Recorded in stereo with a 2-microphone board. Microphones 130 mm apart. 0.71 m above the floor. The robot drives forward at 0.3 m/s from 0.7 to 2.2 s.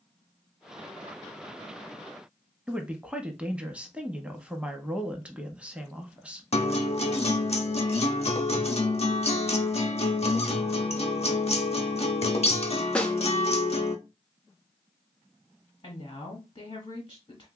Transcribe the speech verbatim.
It would be quite a dangerous thing, you know, for my Roland to be in the same office. And now they have reached the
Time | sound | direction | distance
2.7 | a woman speaking | 10° right (ahead or behind) | 0.6 m
6.5 | a guitar | 50° left (ahead or behind) | 0.7 m
12.9 | a snare drum | 10° left (ahead or behind) | 0.7 m
15.8 | a woman speaking | 40° left (ahead or behind) | 1.1 m